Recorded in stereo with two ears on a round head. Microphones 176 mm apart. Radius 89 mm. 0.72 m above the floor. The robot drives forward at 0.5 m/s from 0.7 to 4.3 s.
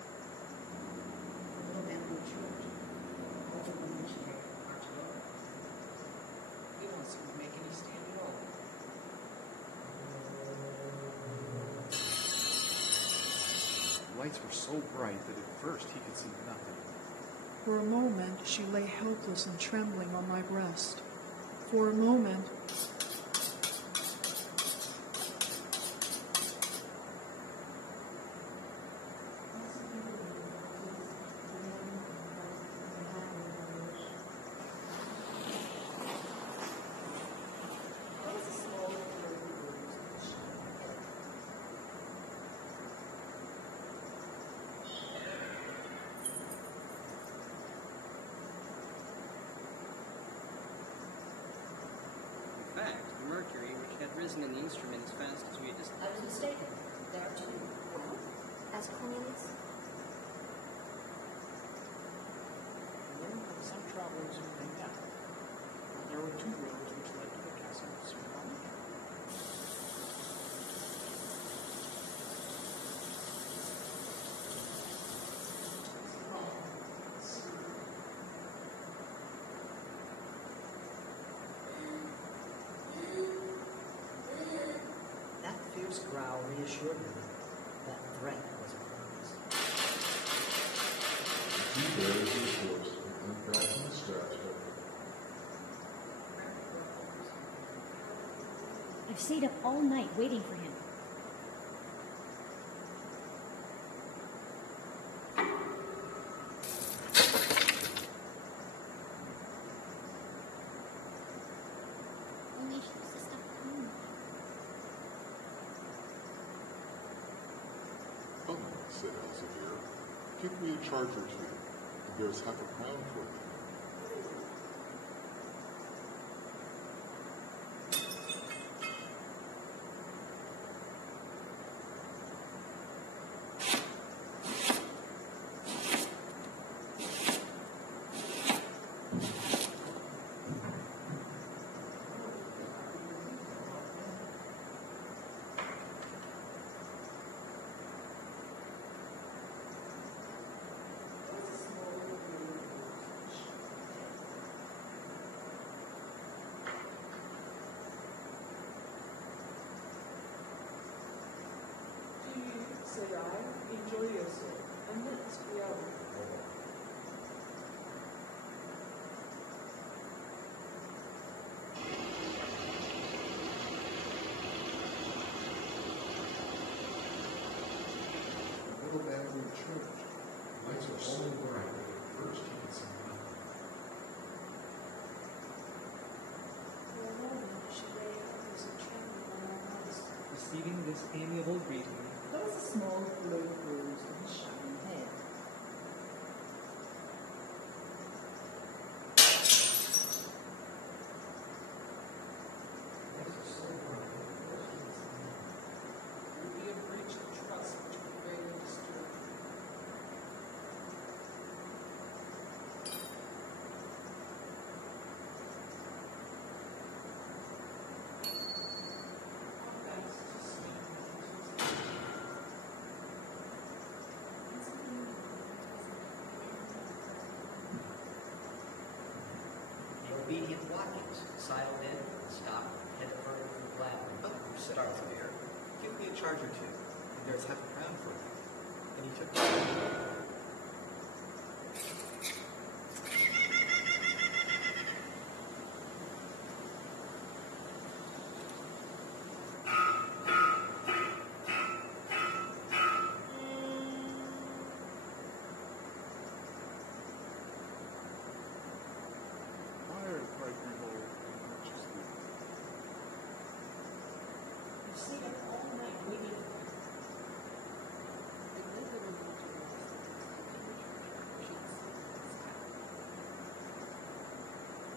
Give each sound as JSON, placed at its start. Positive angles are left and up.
{"t": 1.5, "sound": "a man speaking", "side_deg": 60, "distance_m": 5.0}
{"t": 6.8, "sound": "a woman speaking", "side_deg": -55, "distance_m": 2.0}
{"t": 9.8, "sound": "singing", "side_deg": 15, "distance_m": 7.5}
{"t": 11.9, "sound": "a bell", "side_deg": 25, "distance_m": 0.5}
{"t": 14.1, "sound": "a man speaking", "side_deg": 10, "distance_m": 0.8}
{"t": 17.7, "sound": "a woman speaking", "side_deg": -50, "distance_m": 0.6}
{"t": 22.7, "sound": "cutlery clinking", "side_deg": 20, "distance_m": 0.7}
{"t": 29.5, "sound": "a woman speaking", "side_deg": 0, "distance_m": 7.5}
{"t": 34.6, "sound": "footsteps", "side_deg": 60, "distance_m": 1.9}
{"t": 38.2, "sound": "a woman speaking", "side_deg": 20, "distance_m": 2.5}
{"t": 44.8, "sound": "laughter", "side_deg": -25, "distance_m": 7.5}
{"t": 46.2, "sound": "keys jangling", "side_deg": -30, "distance_m": 1.9}
{"t": 52.6, "sound": "a man speaking", "side_deg": -55, "distance_m": 1.0}
{"t": 56.0, "sound": "a woman speaking", "side_deg": -35, "distance_m": 3.5}
{"t": 57.9, "sound": "a woman speaking", "side_deg": -15, "distance_m": 2.0}
{"t": 63.1, "sound": "a man speaking", "side_deg": 10, "distance_m": 1.5}
{"t": 69.3, "sound": "a running tap", "side_deg": 80, "distance_m": 5.0}
{"t": 76.0, "sound": "a man speaking", "side_deg": 15, "distance_m": 5.5}
{"t": 81.7, "sound": "breathing", "side_deg": -40, "distance_m": 8.0}
{"t": 85.4, "sound": "a man speaking", "side_deg": -5, "distance_m": 2.0}
{"t": 89.5, "sound": "a rattle", "side_deg": 5, "distance_m": 9.0}
{"t": 91.6, "sound": "a man speaking", "side_deg": -20, "distance_m": 6.5}
{"t": 93.5, "sound": "cutlery clinking", "side_deg": -20, "distance_m": 0.9}
{"t": 96.4, "sound": "a woman speaking", "side_deg": 75, "distance_m": 4.5}
{"t": 99.1, "sound": "a woman speaking", "side_deg": 35, "distance_m": 0.6}
{"t": 105.3, "sound": "knocking", "side_deg": 60, "distance_m": 1.1}
{"t": 106.6, "sound": "an explosion", "side_deg": 50, "distance_m": 0.6}
{"t": 112.6, "sound": "a woman speaking", "side_deg": -60, "distance_m": 1.6}
{"t": 118.5, "sound": "a man speaking", "side_deg": -30, "distance_m": 1.4}
{"t": 124.0, "sound": "a child speaking", "side_deg": -10, "distance_m": 5.0}
{"t": 127.9, "sound": "dishes clattering", "side_deg": -75, "distance_m": 1.6}
{"t": 133.6, "sound": "chopping", "side_deg": -35, "distance_m": 0.9}
{"t": 139.1, "sound": "footsteps", "side_deg": -80, "distance_m": 9.0}
{"t": 142.0, "sound": "a man speaking", "side_deg": -15, "distance_m": 6.0}
{"t": 145.6, "sound": "a clap", "side_deg": -40, "distance_m": 3.0}
{"t": 151.2, "sound": "a woman speaking", "side_deg": 30, "distance_m": 5.5}
{"t": 156.7, "sound": "a clap", "side_deg": -70, "distance_m": 9.0}
{"t": 162.2, "sound": "a woman speaking", "side_deg": 20, "distance_m": 3.5}
{"t": 166.0, "sound": "a man speaking", "side_deg": 50, "distance_m": 5.0}
{"t": 171.8, "sound": "boiling", "side_deg": -35, "distance_m": 4.0}
{"t": 178.7, "sound": "a man speaking", "side_deg": 55, "distance_m": 5.0}
{"t": 180.5, "sound": "a man speaking", "side_deg": 60, "distance_m": 6.0}
{"t": 186.9, "sound": "a woman speaking", "side_deg": 45, "distance_m": 5.0}
{"t": 190.3, "sound": "a man speaking", "side_deg": -30, "distance_m": 0.8}
{"t": 192.3, "sound": "a woman speaking", "side_deg": -25, "distance_m": 1.2}
{"t": 199.2, "sound": "breaking glass", "side_deg": 75, "distance_m": 5.5}
{"t": 203.1, "sound": "a man speaking", "side_deg": -25, "distance_m": 8.5}
{"t": 206.3, "sound": "a woman speaking", "side_deg": 40, "distance_m": 5.5}
{"t": 212.8, "sound": "cutlery clinking", "side_deg": 35, "distance_m": 2.5}
{"t": 218.2, "sound": "a bicycle bell", "side_deg": -85, "distance_m": 6.5}
{"t": 219.6, "sound": "a woman speaking", "side_deg": -80, "distance_m": 4.5}
{"t": 221.6, "sound": "an explosion", "side_deg": 65, "distance_m": 0.7}
{"t": 224.5, "sound": "a woman speaking", "side_deg": 75, "distance_m": 6.0}
{"t": 227.7, "sound": "footsteps", "side_deg": -80, "distance_m": 3.5}
{"t": 230.0, "sound": "a man speaking", "side_deg": 65, "distance_m": 3.0}
{"t": 234.2, "sound": "a man speaking", "side_deg": 70, "distance_m": 2.5}
{"t": 239.3, "sound": "an explosion", "side_deg": 0, "distance_m": 9.0}
{"t": 241.7, "sound": "keys jangling", "side_deg": 0, "distance_m": 9.0}
{"t": 243.1, "sound": "a bird", "side_deg": -30, "distance_m": 0.9}
{"t": 249.7, "sound": "hammering", "side_deg": 25, "distance_m": 4.5}
{"t": 253.3, "sound": "a violin", "side_deg": -25, "distance_m": 1.3}
{"t": 259.9, "sound": "a man speaking", "side_deg": -10, "distance_m": 0.8}
{"t": 264.8, "sound": "a woman speaking", "side_deg": -25, "distance_m": 5.5}
{"t": 268.6, "sound": "a woman speaking", "side_deg": -50, "distance_m": 1.5}